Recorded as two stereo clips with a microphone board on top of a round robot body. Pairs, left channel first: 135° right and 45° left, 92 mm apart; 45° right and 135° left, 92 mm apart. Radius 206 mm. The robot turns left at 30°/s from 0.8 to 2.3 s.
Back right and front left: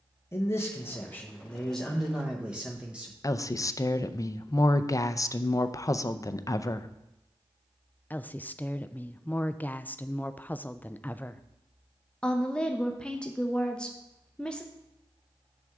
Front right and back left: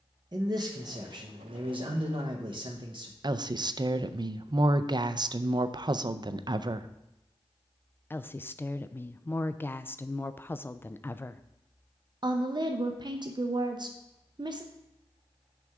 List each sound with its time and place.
0.3 s a man speaking: 170° left, 1.1 m; by 3.1 s 125° left, 1.1 m
3.2 s a woman speaking: 170° left, 0.5 m
8.1 s a woman speaking: 85° right, 0.5 m
12.2 s a woman speaking: 145° left, 0.9 m